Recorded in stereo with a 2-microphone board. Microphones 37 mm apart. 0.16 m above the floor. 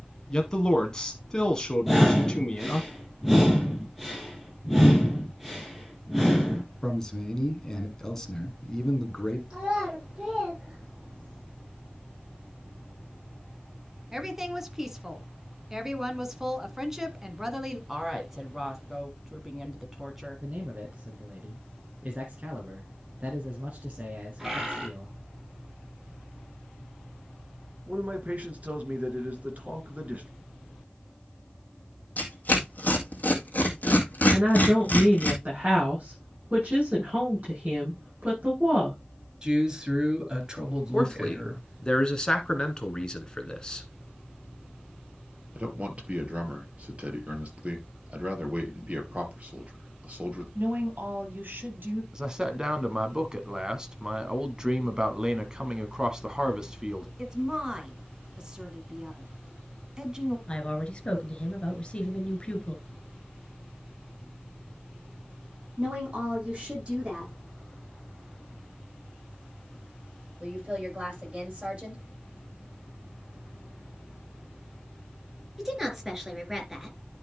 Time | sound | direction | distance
0.3 | a man speaking | 15° left (ahead or behind) | 1.1 m
1.9 | breathing | centre (ahead or behind) | 4.5 m
6.8 | a man speaking | 15° left (ahead or behind) | 1.8 m
9.5 | a child speaking | 15° right (ahead or behind) | 5 m
14.1 | a woman speaking | 10° right (ahead or behind) | 1.2 m
17.9 | a woman speaking | 10° right (ahead or behind) | 1.3 m
20.4 | a man speaking | 35° right (ahead or behind) | 1.6 m
24.4 | a bird | 10° right (ahead or behind) | 6 m
27.9 | a man speaking | 40° right (ahead or behind) | 2.5 m
32.2 | tearing paper | 45° left (ahead or behind) | 2.0 m
34.3 | a woman speaking | 40° right (ahead or behind) | 6.5 m
39.4 | a man speaking | 20° right (ahead or behind) | 3 m
40.9 | a man speaking | 20° left (ahead or behind) | 1.5 m
45.5 | a man speaking | 35° right (ahead or behind) | 2.5 m
50.5 | a woman speaking | 55° right (ahead or behind) | 3 m
52.1 | a man speaking | 20° right (ahead or behind) | 1.0 m
57.2 | a woman speaking | 20° right (ahead or behind) | 1.2 m
60.5 | a woman speaking | 30° left (ahead or behind) | 2 m
65.8 | a woman speaking | 25° right (ahead or behind) | 7 m
70.4 | a woman speaking | 30° right (ahead or behind) | 7.5 m
75.6 | a woman speaking | 10° right (ahead or behind) | 3 m